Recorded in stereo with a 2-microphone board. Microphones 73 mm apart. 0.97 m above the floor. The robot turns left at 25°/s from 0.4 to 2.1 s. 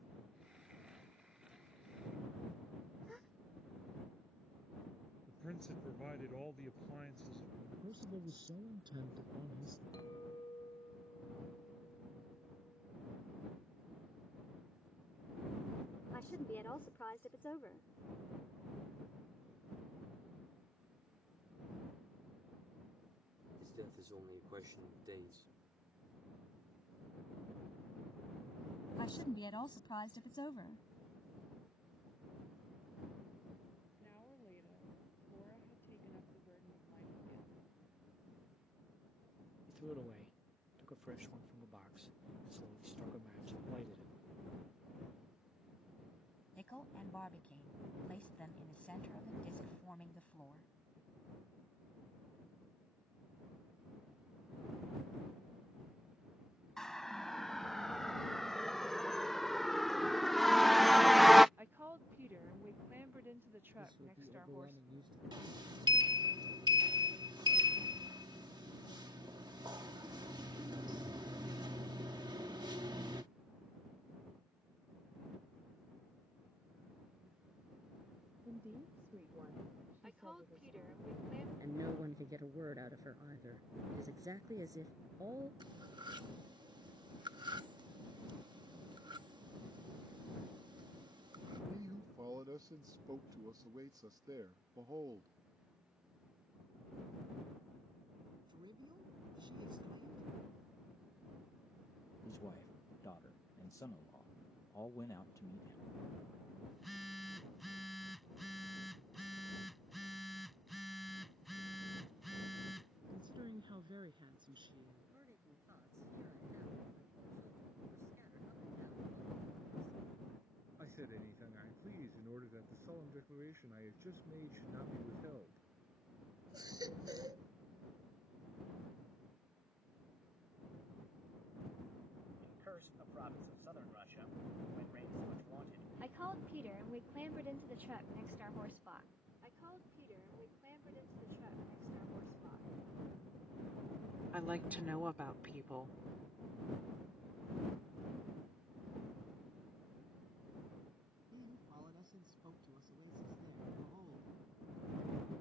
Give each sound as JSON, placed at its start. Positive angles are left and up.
{"t": 3.1, "sound": "a gasp", "side_deg": -5}
{"t": 5.3, "sound": "a man speaking", "side_deg": 5}
{"t": 7.7, "sound": "a man speaking", "side_deg": -75}
{"t": 9.9, "sound": "a clink", "side_deg": 60}
{"t": 16.1, "sound": "a woman speaking", "side_deg": 25}
{"t": 23.6, "sound": "a man speaking", "side_deg": -60}
{"t": 29.0, "sound": "a woman speaking", "side_deg": 70}
{"t": 34.0, "sound": "a woman speaking", "side_deg": 25}
{"t": 39.7, "sound": "a man speaking", "side_deg": -5}
{"t": 46.6, "sound": "a woman speaking", "side_deg": 15}
{"t": 56.8, "sound": "a siren", "side_deg": 5}
{"t": 61.6, "sound": "a woman speaking", "side_deg": -25}
{"t": 63.8, "sound": "a man speaking", "side_deg": -85}
{"t": 65.3, "sound": "a sliding door", "side_deg": -70}
{"t": 78.5, "sound": "a woman speaking", "side_deg": -30}
{"t": 80.0, "sound": "a woman speaking", "side_deg": -5}
{"t": 81.6, "sound": "a woman speaking", "side_deg": -50}
{"t": 85.6, "sound": "cutlery clinking", "side_deg": -75}
{"t": 91.7, "sound": "a man speaking", "side_deg": -50}
{"t": 98.5, "sound": "a man speaking", "side_deg": -85}
{"t": 102.2, "sound": "a man speaking", "side_deg": 40}
{"t": 106.7, "sound": "a phone buzzing", "side_deg": 0}
{"t": 113.1, "sound": "a woman speaking", "side_deg": -85}
{"t": 115.1, "sound": "a man speaking", "side_deg": -35}
{"t": 120.8, "sound": "a man speaking", "side_deg": -35}
{"t": 126.5, "sound": "a baby crying", "side_deg": -60}
{"t": 132.4, "sound": "a man speaking", "side_deg": -30}
{"t": 136.0, "sound": "a woman speaking", "side_deg": -25}
{"t": 139.4, "sound": "a woman speaking", "side_deg": -35}
{"t": 144.3, "sound": "a woman speaking", "side_deg": -20}
{"t": 151.3, "sound": "a man speaking", "side_deg": -75}